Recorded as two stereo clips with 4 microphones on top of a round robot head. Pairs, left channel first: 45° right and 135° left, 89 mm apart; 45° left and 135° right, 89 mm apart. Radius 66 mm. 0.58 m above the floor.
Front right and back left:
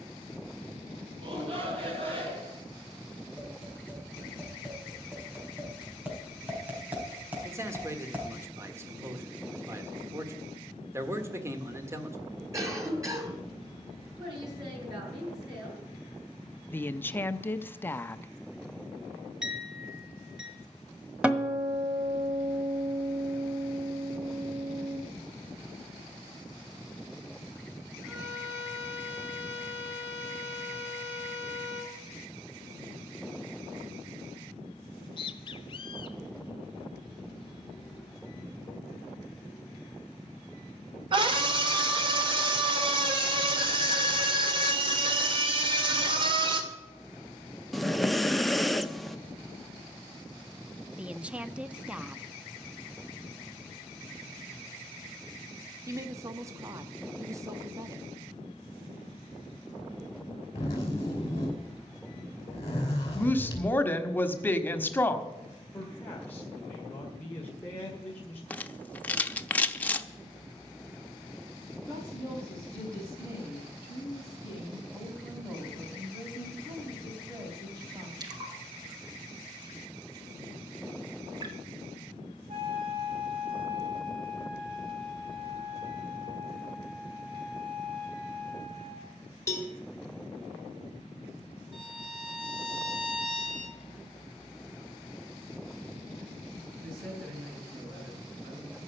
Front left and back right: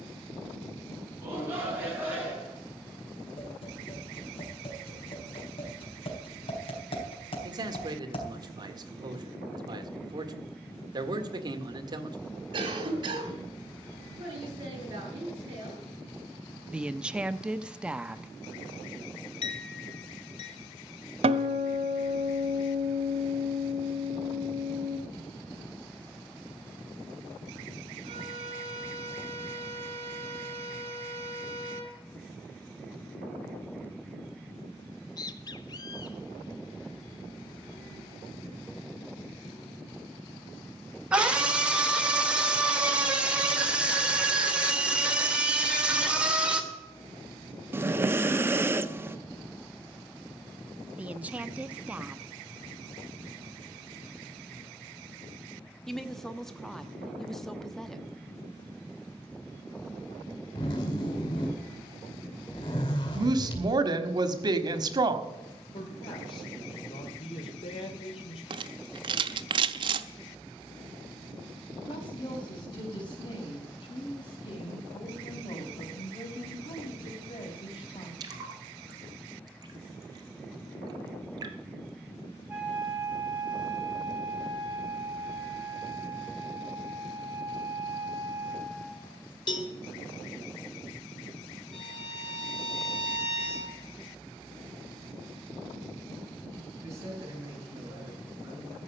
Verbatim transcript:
Exasperated as much by its composure as by its misfortune, their words became unintelligible. What are you saying about me, Miss Hale? The enchanted stag. Enchanted stag. He made us almost cry. He was so pathetic. Moose Morden was big and strong. Perhaps he may not be as bad as you speak. Gus knows us to this day, chewing the skin over and over and breaking hundreds of threads each time. They said that in nineteen eleven, I went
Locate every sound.
1.2 s a shout: 160° left, 4.5 m; by 2.6 s 155° left, 5.5 m
3.4 s tapping: 65° left, 4 m
7.4 s a man speaking: 170° right, 1.7 m
12.5 s a cough: 170° right, 3.5 m
14.2 s a woman speaking: straight behind, 9 m
16.7 s a woman speaking: 70° right, 0.8 m
19.4 s a clink: 55° left, 6 m
21.2 s a guitar: 145° right, 1.4 m
28.0 s a violin: 160° right, 3.5 m
34.9 s a bird: 5° right, 0.8 m
41.1 s a scream: 150° left, 2.5 m
47.7 s breathing: 130° right, 0.8 m
51.0 s a woman speaking: 175° right, 0.6 m
55.9 s a woman speaking: 130° left, 1.0 m
60.5 s a zipper: 15° left, 5 m
63.1 s a woman speaking: 110° right, 1.5 m
65.7 s a man speaking: 25° left, 1.9 m
68.5 s a rattle: 115° right, 0.8 m
71.9 s a woman speaking: 75° left, 4 m
78.2 s a splash: straight behind, 1.8 m
82.5 s a flute: 145° left, 3 m
89.5 s a cowbell: 10° left, 2 m
91.7 s a violin: 55° left, 6 m
96.8 s a man speaking: 170° left, 9.5 m